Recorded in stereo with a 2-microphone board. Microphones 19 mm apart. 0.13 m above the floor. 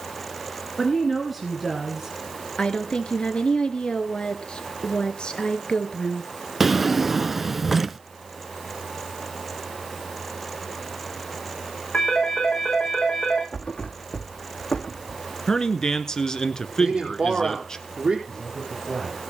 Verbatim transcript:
But he knows who does. I don't think you have any idea what what I go through. Turning dances into figure is a...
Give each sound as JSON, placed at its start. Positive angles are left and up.
{"t": 0.8, "sound": "a woman speaking", "side_deg": 15, "distance_m": 2.0}
{"t": 2.6, "sound": "a woman speaking", "side_deg": 55, "distance_m": 2.0}
{"t": 6.6, "sound": "a drawer", "side_deg": -5, "distance_m": 0.6}
{"t": 11.9, "sound": "a phone ringing", "side_deg": 55, "distance_m": 8.0}
{"t": 13.5, "sound": "a thud", "side_deg": 75, "distance_m": 2.5}
{"t": 15.5, "sound": "a man speaking", "side_deg": 35, "distance_m": 1.5}
{"t": 16.8, "sound": "a man speaking", "side_deg": -60, "distance_m": 4.5}
{"t": 18.3, "sound": "a man speaking", "side_deg": 10, "distance_m": 5.5}